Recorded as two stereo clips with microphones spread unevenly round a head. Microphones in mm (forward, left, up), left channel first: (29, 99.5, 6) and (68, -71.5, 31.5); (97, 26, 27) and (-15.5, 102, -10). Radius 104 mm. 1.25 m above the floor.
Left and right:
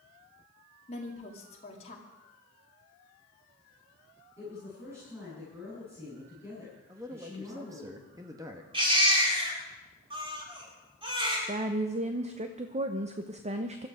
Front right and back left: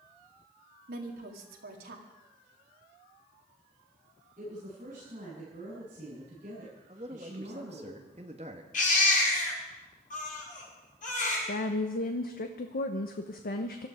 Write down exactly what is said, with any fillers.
Many posts were attacked. It was the first time the girl had seen them together. A little like yourself, sir, in the dark. That is in strict accordance with the Spanish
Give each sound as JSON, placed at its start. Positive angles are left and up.
{"t": 0.9, "sound": "a woman speaking", "azimuth_deg": 165, "distance_m": 2.0}
{"t": 4.4, "sound": "a woman speaking", "azimuth_deg": -155, "distance_m": 9.5}
{"t": 6.9, "sound": "a man speaking", "azimuth_deg": -150, "distance_m": 1.3}
{"t": 8.7, "sound": "a baby crying", "azimuth_deg": -20, "distance_m": 7.0}
{"t": 11.5, "sound": "a woman speaking", "azimuth_deg": -20, "distance_m": 0.9}